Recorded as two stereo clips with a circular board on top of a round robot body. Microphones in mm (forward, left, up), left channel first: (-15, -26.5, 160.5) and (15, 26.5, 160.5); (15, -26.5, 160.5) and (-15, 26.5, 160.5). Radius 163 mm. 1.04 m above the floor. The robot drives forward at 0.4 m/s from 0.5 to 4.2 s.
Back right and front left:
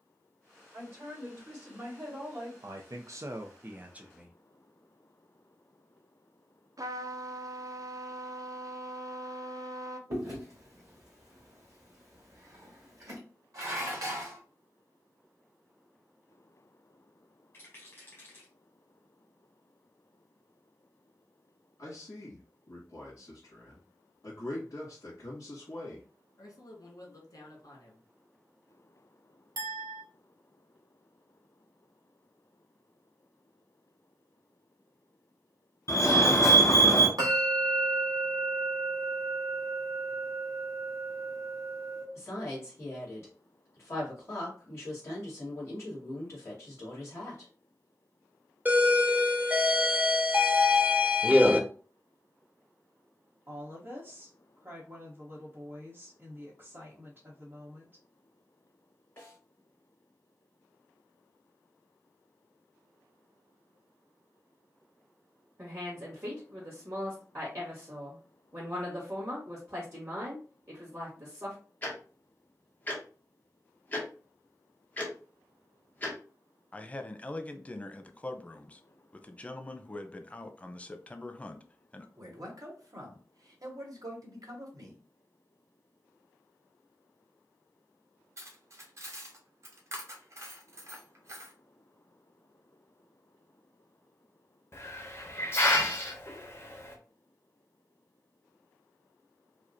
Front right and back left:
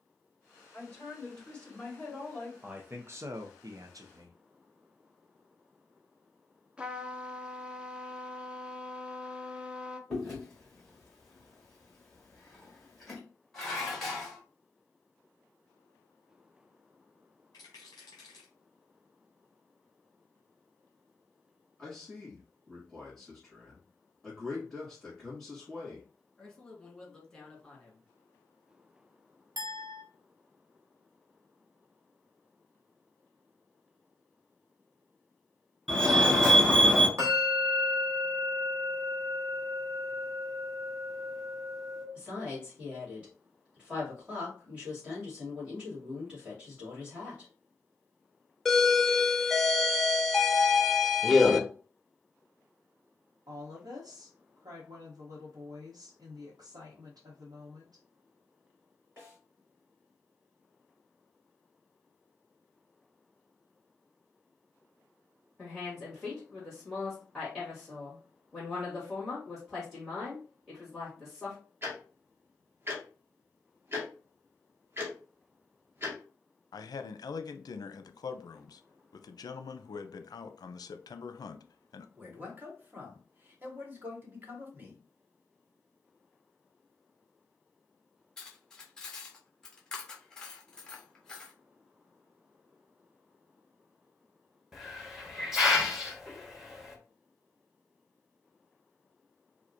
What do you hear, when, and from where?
0.7 s a woman speaking: 15° left, 2.5 m; by 2.5 s 20° left, 2 m
2.6 s a man speaking: 55° left, 0.6 m; by 4.4 s 135° left, 0.6 m
6.8 s a trumpet: 45° left, 0.6 m
10.1 s chewing: 30° left, 1.6 m
13.5 s dishes clattering: 25° left, 1.2 m
17.5 s a rattle: 60° right, 0.7 m
21.8 s a man speaking: 150° right, 2.0 m
26.4 s a man speaking: 145° right, 1.6 m
29.6 s a clink: 85° left, 1.2 m
35.9 s a fire alarm: 155° right, 2.5 m
37.2 s a bell: 75° left, 0.9 m
42.1 s a woman speaking: 165° right, 2 m
48.6 s a doorbell: 20° left, 0.9 m
53.5 s a woman speaking: 115° left, 0.9 m
59.2 s a snare drum: straight behind, 2.5 m
65.6 s a woman speaking: 30° left, 1.5 m
71.8 s ticking: 175° left, 0.8 m
76.7 s a man speaking: 50° right, 0.5 m
82.2 s a man speaking: 60° left, 1.5 m
88.4 s cutlery clinking: 20° left, 0.5 m
94.7 s a hiss: 160° right, 1.2 m